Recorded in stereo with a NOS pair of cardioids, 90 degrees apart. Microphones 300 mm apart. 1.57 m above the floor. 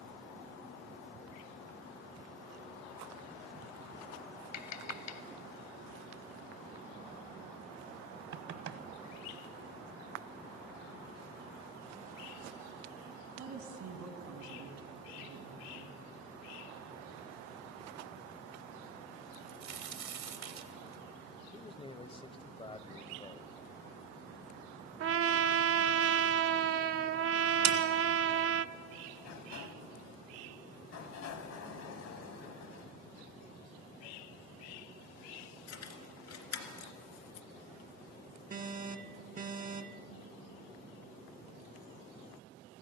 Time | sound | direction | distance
4.5 | tapping | 70° left | 1.0 m
8.3 | knocking | 55° right | 1.3 m
13.4 | a woman speaking | 65° right | 1.7 m
19.3 | a crack | 70° right | 1.4 m
21.5 | a man speaking | 20° left | 0.7 m
25.0 | a trumpet | 50° right | 0.6 m
27.6 | a snare drum | 65° right | 1.7 m
29.2 | a sliding door | 60° left | 1.3 m
35.7 | keys jangling | 70° left | 2 m
38.5 | an alarm | 30° right | 0.7 m